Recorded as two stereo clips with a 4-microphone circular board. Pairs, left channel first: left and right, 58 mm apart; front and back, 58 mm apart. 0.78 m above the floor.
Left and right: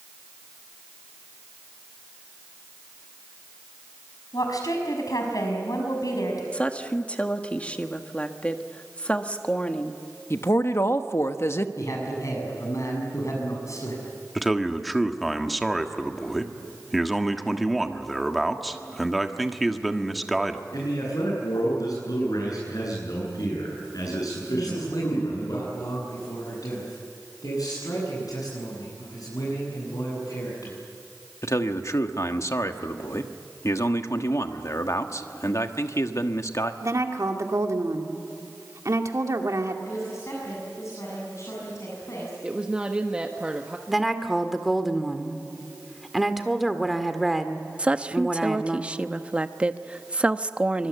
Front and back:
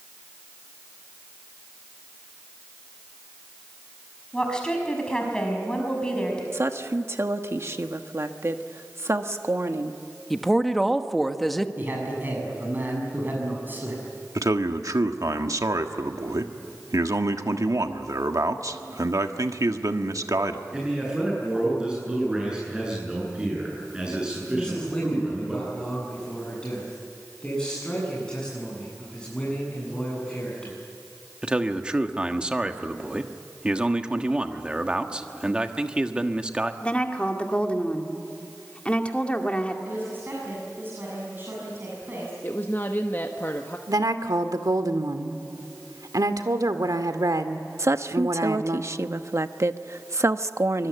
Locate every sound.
4.3 s a woman speaking: 80° left, 5.5 m
6.5 s a woman speaking: 155° left, 1.5 m
10.3 s a woman speaking: 90° left, 1.2 m
11.8 s a man speaking: 120° left, 7.5 m
14.3 s a man speaking: straight behind, 1.5 m
20.7 s a man speaking: 105° left, 8.5 m
24.5 s a man speaking: 75° left, 8.5 m
31.4 s a man speaking: 110° left, 1.4 m
36.8 s a woman speaking: 70° right, 2.5 m
39.9 s a woman speaking: 125° left, 7.5 m
42.4 s a woman speaking: 25° right, 1.3 m
43.9 s a woman speaking: straight behind, 1.8 m
47.8 s a woman speaking: 160° right, 0.8 m